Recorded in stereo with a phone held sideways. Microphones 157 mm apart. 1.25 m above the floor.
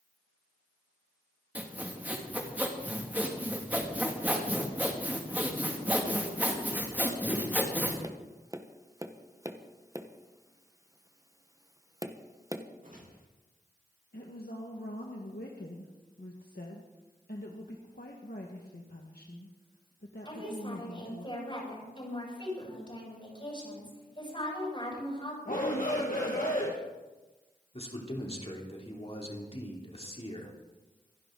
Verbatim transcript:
all wrong and wicked, Ruth said, and it will be quite right if they punish me. But that Every Saturday in fair weather, and more frequently during vacations, his father allowed him to hop there. This would demonstrate that he was indeed a seer.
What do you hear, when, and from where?
1.6 s sawing: 10° right (ahead or behind), 2 m
8.0 s tapping: 20° right (ahead or behind), 1.0 m
12.8 s a whoosh: 60° right (ahead or behind), 4 m
14.1 s a woman speaking: 75° left (ahead or behind), 1.5 m
20.2 s a woman speaking: 35° left (ahead or behind), 8 m
25.4 s a shout: 60° left (ahead or behind), 1.6 m
27.7 s a man speaking: 40° left (ahead or behind), 3 m